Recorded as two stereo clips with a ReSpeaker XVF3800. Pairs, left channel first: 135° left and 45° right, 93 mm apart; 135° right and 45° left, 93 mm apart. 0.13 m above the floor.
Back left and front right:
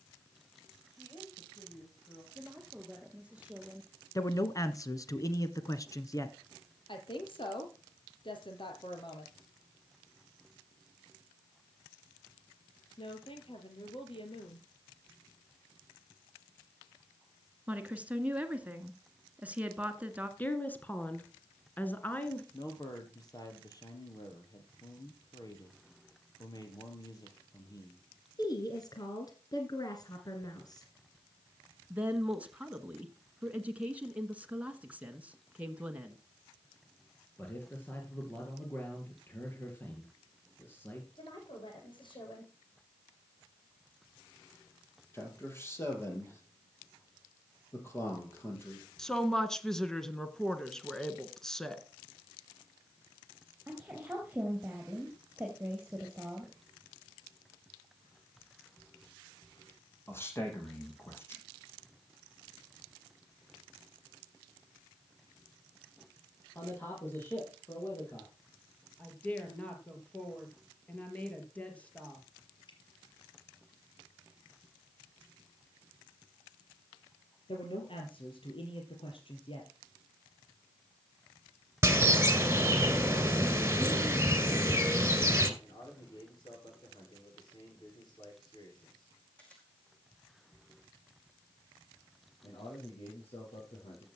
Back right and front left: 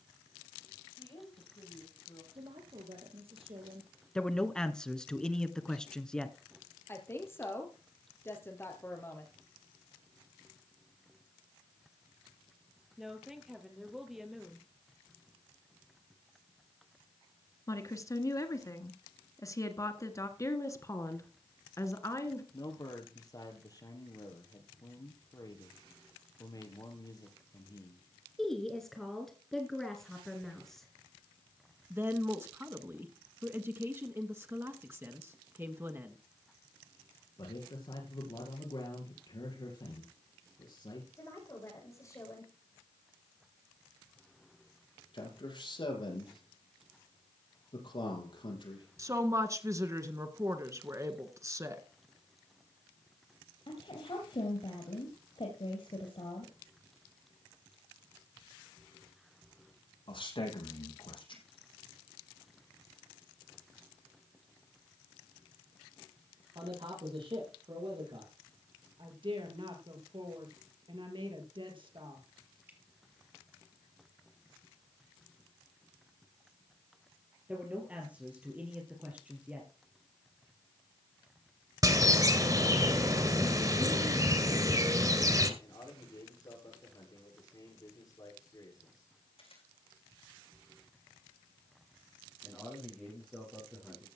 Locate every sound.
0.9 s a woman speaking: 170° right, 8 m
2.3 s a woman speaking: 35° left, 7 m
4.2 s a man speaking: 150° left, 1.3 m
6.9 s a woman speaking: 160° left, 3 m
13.0 s a woman speaking: 130° left, 2.5 m
17.7 s a woman speaking: 110° right, 1.7 m
20.4 s a woman speaking: 165° right, 1.7 m
22.5 s a man speaking: straight behind, 3 m
28.4 s a woman speaking: 140° left, 2.0 m
31.9 s a woman speaking: 15° left, 1.3 m
37.4 s a man speaking: 160° right, 2.5 m
41.2 s a woman speaking: 170° left, 8 m
45.1 s a man speaking: 160° right, 5 m
49.0 s a woman speaking: 55° left, 1.6 m
53.7 s a woman speaking: 115° right, 3 m
60.1 s a man speaking: 160° right, 5 m
66.5 s a man speaking: 70° left, 6 m
69.0 s a woman speaking: 60° left, 3.5 m
72.7 s dripping: 115° left, 3.5 m
77.5 s a man speaking: 120° left, 3.5 m
81.8 s a bird: 10° left, 2 m
85.6 s a man speaking: 175° left, 8.5 m
89.4 s a camera shutter: 150° right, 5.5 m
92.4 s a man speaking: 140° left, 5.5 m